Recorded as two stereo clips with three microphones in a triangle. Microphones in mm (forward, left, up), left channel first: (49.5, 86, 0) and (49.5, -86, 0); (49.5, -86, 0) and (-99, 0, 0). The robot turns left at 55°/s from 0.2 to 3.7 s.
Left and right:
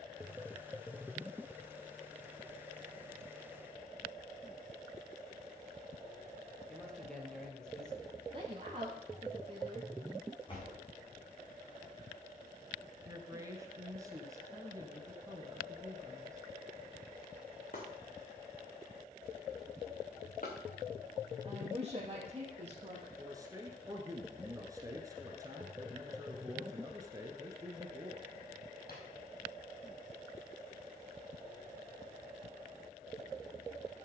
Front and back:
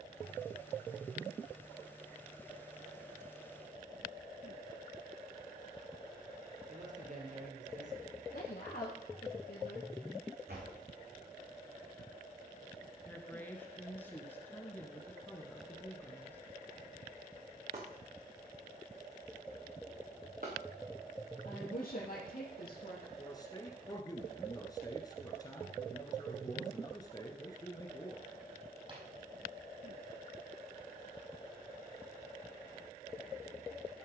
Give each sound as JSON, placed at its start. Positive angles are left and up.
{"t": 6.7, "sound": "a man speaking", "azimuth_deg": 175, "distance_m": 3.0}
{"t": 8.3, "sound": "a woman speaking", "azimuth_deg": -35, "distance_m": 2.0}
{"t": 10.5, "sound": "a door slam", "azimuth_deg": 150, "distance_m": 4.5}
{"t": 13.1, "sound": "a woman speaking", "azimuth_deg": -85, "distance_m": 1.5}
{"t": 17.7, "sound": "chopping", "azimuth_deg": 120, "distance_m": 4.0}
{"t": 21.4, "sound": "a woman speaking", "azimuth_deg": -40, "distance_m": 3.0}
{"t": 23.2, "sound": "a man speaking", "azimuth_deg": -55, "distance_m": 1.3}
{"t": 28.9, "sound": "tapping", "azimuth_deg": 100, "distance_m": 4.5}